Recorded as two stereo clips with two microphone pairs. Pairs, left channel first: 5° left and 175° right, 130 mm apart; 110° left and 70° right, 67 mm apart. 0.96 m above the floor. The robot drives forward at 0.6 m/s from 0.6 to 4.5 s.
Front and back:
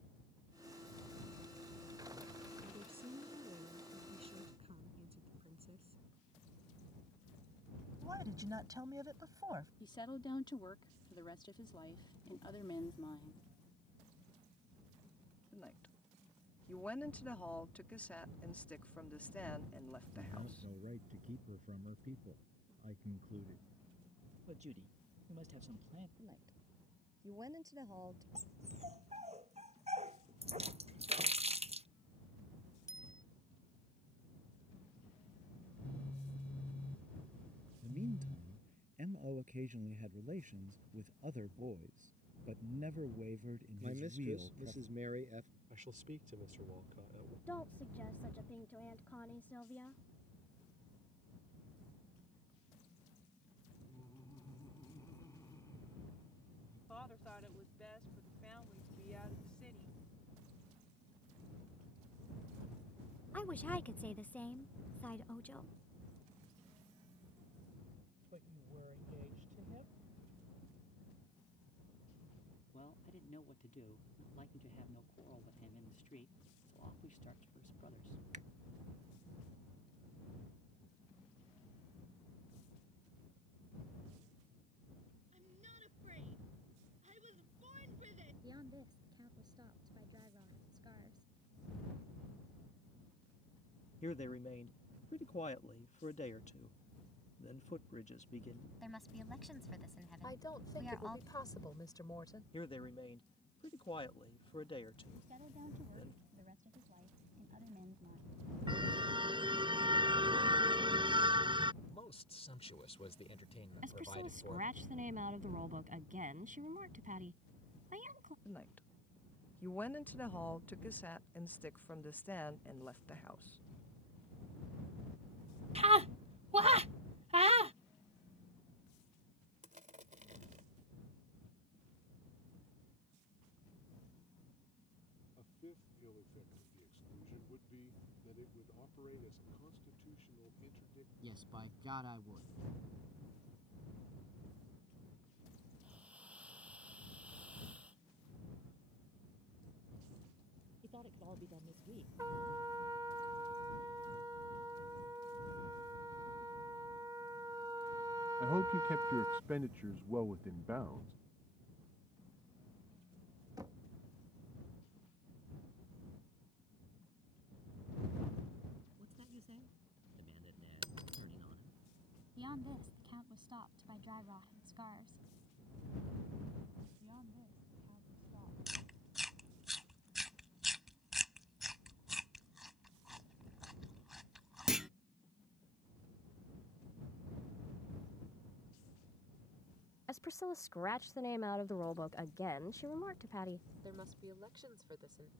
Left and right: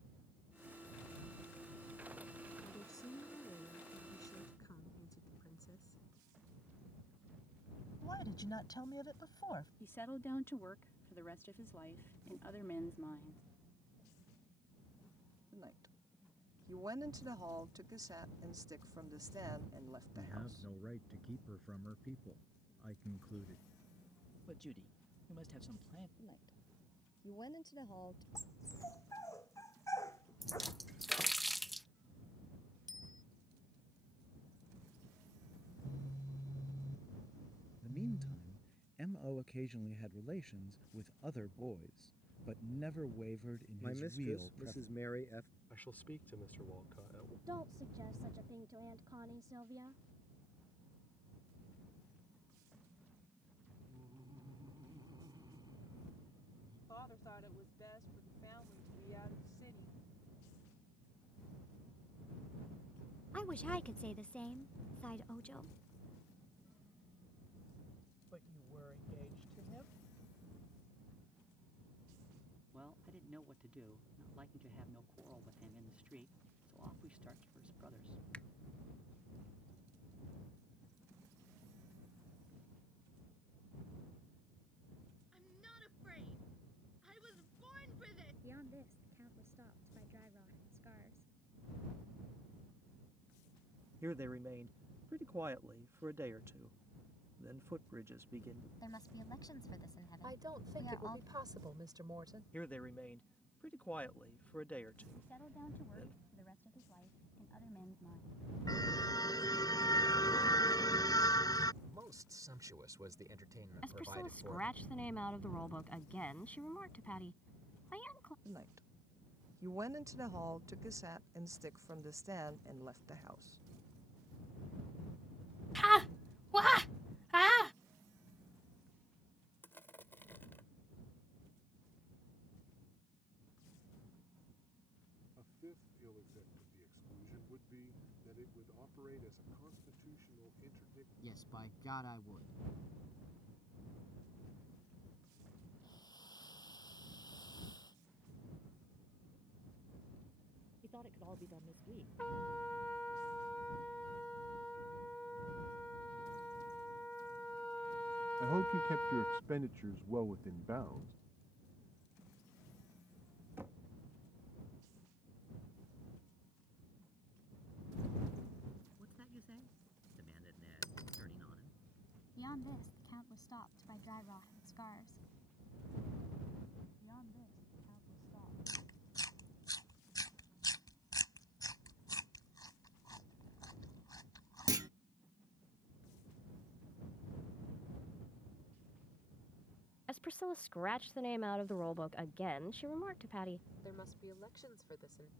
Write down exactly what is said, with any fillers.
And if Cinderella would be sure to come, answered the princess. Why did you not tell me of it before? He settled down to work for the rest of his life in other men's mines. Good night. He went into the hall, took his hat and stick from the stand, and left the house. I have no right to keep her from her people, I concluded. But Judy, you must have some plan. Good night. He went into the hall. In the meantime, M O occasionally had relations with other boys, but never wavered in My his mistress, real preference. Missus Mary F. I shall speak to Mister Walcott at... Don't suggest such a thing to Aunt Connie, Sylvia. Father thought it was best for the family to be out of the city. I wish I could say the same, sighed Ojo. But you were engaged to him? Well, I didn't know what to do, not liking to have no quarrel with him in the street, so off we starts for his brother's. I'm not afraid. I was born for this. Beyond this, the camp was stopped by dry rot and scars. Here they remained, pretty quietly, for a day or two. Then footbridges begin. There must be elections for this in heaven. I don't think it will all... be possible, Mister Morton. Here they remained, pretty quietly, for a day or two. He settled down to work then... for the rest of his life in other men's minds. Most sumptuous was the entertainment As provided Priscilla for... scratched the name out of the rollbook again, she remarked to Patty, I am cl- Good night. He went into the hall, took his hat and stick from the stand, and left the house. Ah! Wah! Ah! A fifth ill effect of the exclusion would be that it would operate as a constitutional interdict. Yes, by God I would. He thought it could all be done this week. I hope you kept your expenditures well within bounds. What's that you say? Demanded Ned, turning on him. Beyond this, the count was stopped by dry rot and scars. Beyond this, the count was stopped. As Priscilla scratched the name out of the rollbook again, she remarked to Patty, There must be elections for this in...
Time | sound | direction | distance
2.6 | a woman speaking | 140° left | ?
8.0 | a woman speaking | 120° left | ?
9.8 | a woman speaking | 60° left | ?
15.5 | a woman speaking | 75° right | ?
20.1 | a man speaking | 160° right | ?
24.5 | a man speaking | 165° right | ?
26.2 | a woman speaking | 120° left | ?
28.4 | a dog barking | 155° left | ?
30.4 | a splash | 155° right | ?
32.9 | a bicycle bell | 60° right | ?
35.6 | a phone buzzing | 85° left | ?
37.8 | a man speaking | 165° right | ?
43.8 | a man speaking | 165° left | ?
45.7 | a man speaking | 175° left | ?
47.5 | a woman speaking | 70° right | ?
53.9 | laughter | 60° right | ?
56.9 | a woman speaking | 90° left | ?
63.3 | a woman speaking | 70° left | ?
68.3 | a woman speaking | 165° right | ?
72.7 | a man speaking | 5° left | ?
78.3 | a finger snap | 175° right | ?
85.3 | a shout | 150° right | ?
88.4 | a woman speaking | 115° right | ?
94.0 | a man speaking | 20° right | ?
98.8 | a woman speaking | 95° left | ?
100.2 | a woman speaking | 55° right | ?
102.5 | a man speaking | 45° left | ?
105.2 | a woman speaking | 175° left | ?
108.7 | a car horn | 135° left | ?
111.8 | a man speaking | 35° right | ?
113.8 | a woman speaking | straight behind | ?
118.5 | a woman speaking | 75° right | ?
125.8 | a scream | 160° right | ?
129.6 | crushing | 170° left | ?
135.4 | a man speaking | 30° right | ?
141.2 | a man speaking | 130° left | ?
145.8 | a hiss | 105° left | ?
150.8 | a woman speaking | 130° right | ?
152.2 | a trumpet | 160° left | ?
158.4 | a man speaking | 105° right | ?
163.6 | knocking | 115° right | ?
169.0 | a man speaking | 135° right | ?
170.8 | breaking glass | 140° left | ?
172.4 | a woman speaking | 130° left | ?
177.0 | a woman speaking | 140° left | ?
178.7 | chewing | 100° left | ?
184.7 | a clunk | 90° right | ?
190.1 | a woman speaking | 55° left | ?
193.8 | a woman speaking | 130° left | ?